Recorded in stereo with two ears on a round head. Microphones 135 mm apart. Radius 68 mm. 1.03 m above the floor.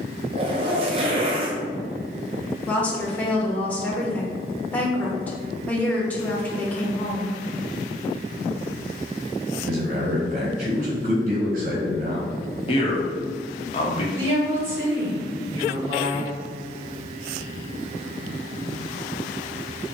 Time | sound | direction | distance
0.3 | a zipper | 35° right (ahead or behind) | 0.6 m
2.7 | a woman speaking | 10° left (ahead or behind) | 0.9 m
9.7 | a man speaking | 45° right (ahead or behind) | 0.6 m
12.7 | a man speaking | 40° left (ahead or behind) | 0.9 m
14.2 | a woman speaking | 20° right (ahead or behind) | 1.9 m